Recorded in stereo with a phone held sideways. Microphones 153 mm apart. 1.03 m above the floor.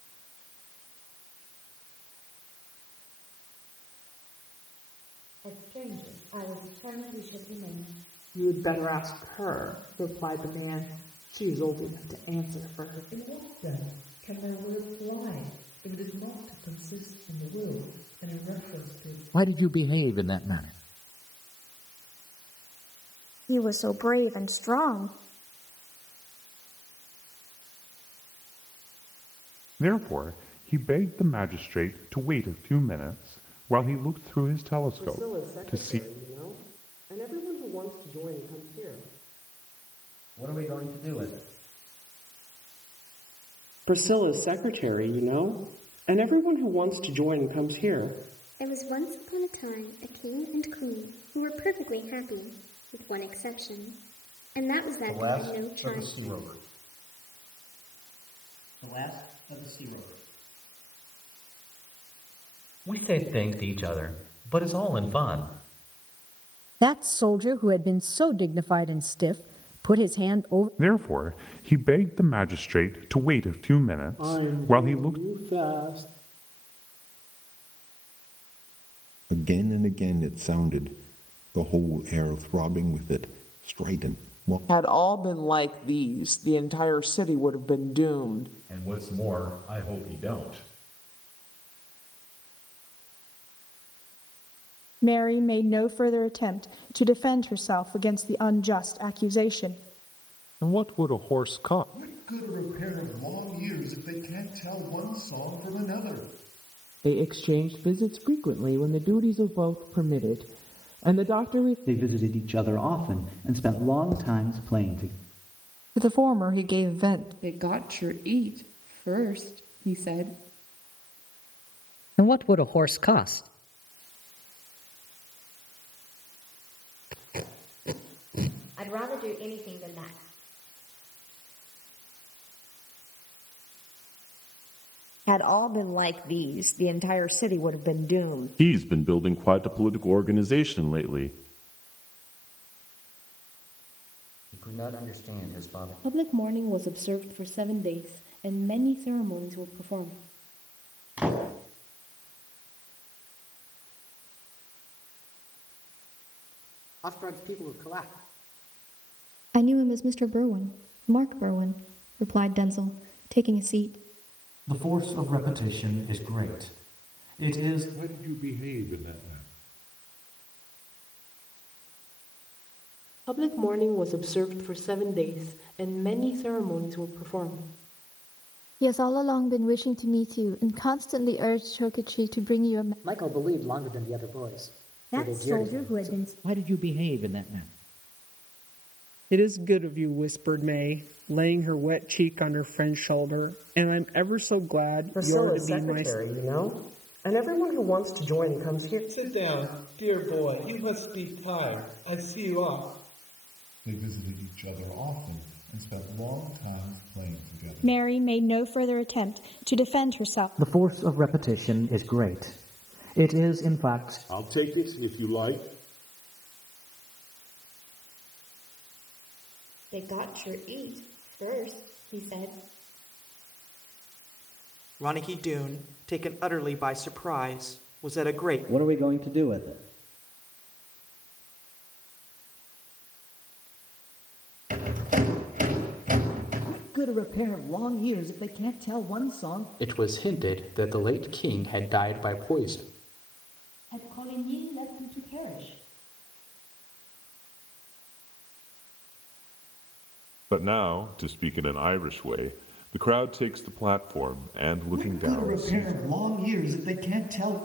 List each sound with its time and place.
5.4 s a woman speaking: 45° right (ahead or behind), 5 m
8.3 s a woman speaking: 25° left (ahead or behind), 2.5 m
13.1 s a woman speaking: 80° left, 6 m
19.3 s a man speaking: 30° left (ahead or behind), 0.7 m
23.5 s a woman speaking: 20° left (ahead or behind), 1.2 m
29.8 s a man speaking: 10° right (ahead or behind), 0.8 m
35.0 s a woman speaking: 20° right (ahead or behind), 4 m
40.4 s a man speaking: 5° right (ahead or behind), 7 m
43.9 s a woman speaking: 60° right (ahead or behind), 2 m
48.6 s a woman speaking: 80° left, 2.5 m
55.1 s a man speaking: 30° right (ahead or behind), 5.5 m
58.8 s a man speaking: 65° left (ahead or behind), 8 m
62.9 s a man speaking: 10° left (ahead or behind), 3.5 m
66.8 s a woman speaking: 30° right (ahead or behind), 0.5 m
70.8 s a man speaking: centre (ahead or behind), 0.6 m
74.2 s a man speaking: 40° right (ahead or behind), 3 m
79.3 s a man speaking: 55° right (ahead or behind), 1.4 m
84.7 s a woman speaking: 35° left (ahead or behind), 1.1 m
88.7 s a man speaking: 5° right (ahead or behind), 6 m
95.0 s a woman speaking: 25° left (ahead or behind), 0.9 m
100.6 s a man speaking: 30° left (ahead or behind), 0.6 m
101.9 s a man speaking: 80° left, 8 m
107.0 s a woman speaking: 30° right (ahead or behind), 0.9 m
111.9 s a man speaking: 10° right (ahead or behind), 2.5 m
114.1 s writing: 20° left (ahead or behind), 1.0 m
116.0 s a woman speaking: 30° right (ahead or behind), 1.1 m
117.4 s a woman speaking: 80° right, 1.6 m
122.2 s a man speaking: 70° left (ahead or behind), 0.5 m
127.1 s tape being pulled: 70° right (ahead or behind), 1.7 m
128.8 s a woman speaking: 5° right (ahead or behind), 4 m
135.3 s a woman speaking: 55° left (ahead or behind), 0.9 m
138.6 s a man speaking: centre (ahead or behind), 0.8 m
144.5 s a man speaking: 20° left (ahead or behind), 5.5 m
146.0 s a woman speaking: 55° right (ahead or behind), 1.9 m
151.2 s a door slam: 10° right (ahead or behind), 7.5 m
157.0 s a man speaking: 20° left (ahead or behind), 2.5 m
159.5 s a woman speaking: 55° right (ahead or behind), 1.4 m
164.7 s a man speaking: 30° right (ahead or behind), 6.5 m
167.9 s a man speaking: 75° right (ahead or behind), 3 m
173.3 s a woman speaking: 5° left (ahead or behind), 3.5 m
178.8 s a woman speaking: 25° left (ahead or behind), 0.6 m
183.0 s a man speaking: 25° right (ahead or behind), 3.5 m
185.1 s a woman speaking: 20° left (ahead or behind), 1.5 m
186.4 s a man speaking: 50° right (ahead or behind), 1.3 m
189.3 s a woman speaking: 60° right (ahead or behind), 0.6 m
195.2 s a woman speaking: 20° left (ahead or behind), 3.5 m
199.1 s a man speaking: 45° left (ahead or behind), 5.5 m
203.8 s a man speaking: 65° right (ahead or behind), 5 m
207.8 s a woman speaking: 40° left (ahead or behind), 0.8 m
210.6 s a man speaking: 25° right (ahead or behind), 1.0 m
214.3 s a man speaking: 30° left (ahead or behind), 1.9 m
219.9 s a woman speaking: 60° right (ahead or behind), 4 m
225.0 s a man speaking: centre (ahead or behind), 2.5 m
228.7 s a man speaking: 45° right (ahead or behind), 1.5 m
234.7 s a rattle: 60° right (ahead or behind), 7 m
236.7 s a man speaking: 35° left (ahead or behind), 1.8 m
239.8 s a man speaking: 30° left (ahead or behind), 2.5 m
243.9 s a woman speaking: 45° left (ahead or behind), 9.5 m
250.5 s a man speaking: 40° right (ahead or behind), 1.2 m
254.9 s a man speaking: 60° right (ahead or behind), 6.5 m